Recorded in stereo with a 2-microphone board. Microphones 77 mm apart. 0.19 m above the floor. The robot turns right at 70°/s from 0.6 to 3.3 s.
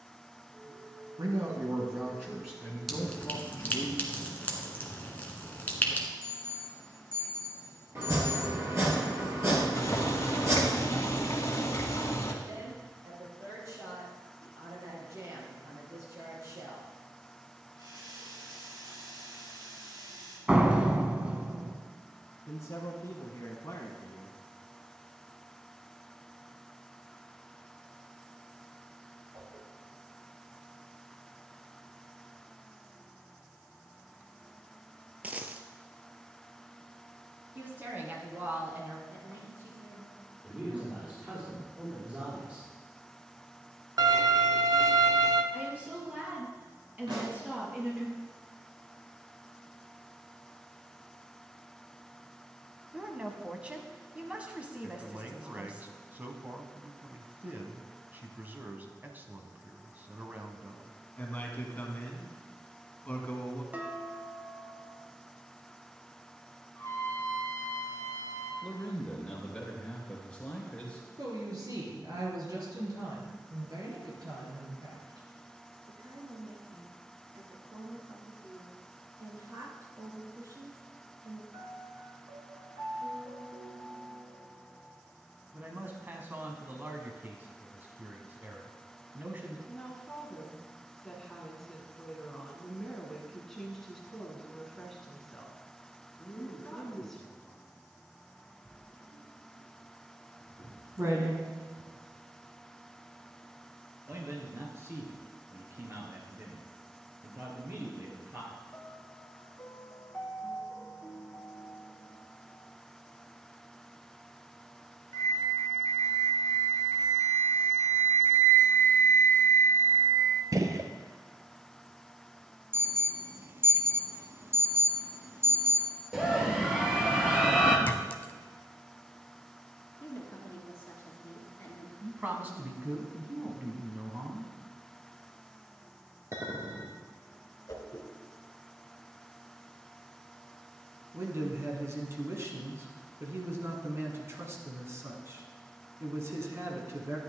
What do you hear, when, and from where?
1.2 s a man speaking: 95° right, 1.9 m; by 3.9 s 55° left, 1.9 m
2.9 s dripping: centre (ahead or behind), 1.5 m; by 6.1 s 25° left (ahead or behind), 1.5 m
6.2 s an alarm: 60° left (ahead or behind), 1.7 m
8.0 s chopping: 40° right (ahead or behind), 4 m
9.8 s boiling: 40° left (ahead or behind), 1.7 m
12.4 s a woman speaking: 45° right (ahead or behind), 4 m
17.7 s a running tap: 60° right (ahead or behind), 2.5 m
20.5 s a door slam: 15° right (ahead or behind), 1.0 m
22.5 s a man speaking: 40° left (ahead or behind), 1.4 m
29.3 s a whoosh: 75° right (ahead or behind), 4.5 m
35.2 s a dropped coin: 20° right (ahead or behind), 0.8 m
37.5 s a woman speaking: 25° right (ahead or behind), 2 m
39.1 s a woman speaking: 35° right (ahead or behind), 2.5 m
40.4 s a man speaking: 20° right (ahead or behind), 5 m
44.0 s a violin: 60° right (ahead or behind), 0.7 m
45.5 s a woman speaking: 20° right (ahead or behind), 4 m
47.1 s a pop: 80° right, 5 m
52.9 s a woman speaking: 20° right (ahead or behind), 1.2 m
54.8 s a man speaking: 25° right (ahead or behind), 1.1 m
61.2 s a man speaking: 20° left (ahead or behind), 1.6 m
63.7 s dishes clattering: 25° right (ahead or behind), 0.9 m
66.8 s a trumpet: 30° left (ahead or behind), 1.7 m
68.6 s a man speaking: 15° left (ahead or behind), 3 m
71.2 s a woman speaking: 60° right (ahead or behind), 3.5 m
75.9 s a woman speaking: 50° right (ahead or behind), 2.5 m
81.5 s a piano: 60° right (ahead or behind), 2.0 m
85.5 s a man speaking: 25° right (ahead or behind), 1.2 m
89.7 s a woman speaking: 5° left (ahead or behind), 1.6 m
96.2 s a man speaking: 20° left (ahead or behind), 1.8 m
98.7 s writing: 40° right (ahead or behind), 2 m
104.1 s a man speaking: 35° right (ahead or behind), 2.5 m
108.7 s a piano: 25° left (ahead or behind), 1.3 m
115.1 s a flute: 45° left (ahead or behind), 0.9 m
120.5 s a gunshot: 50° right (ahead or behind), 0.7 m
122.7 s an alarm: 35° right (ahead or behind), 0.8 m
126.1 s a scream: 10° right (ahead or behind), 3 m
127.9 s a clink: 25° left (ahead or behind), 0.6 m
130.0 s a woman speaking: 30° left (ahead or behind), 3 m
132.0 s a man speaking: 25° right (ahead or behind), 1.6 m
136.3 s a clink: 40° right (ahead or behind), 2.5 m
137.7 s a whoosh: 50° left (ahead or behind), 2.0 m
141.1 s a man speaking: 35° right (ahead or behind), 1.9 m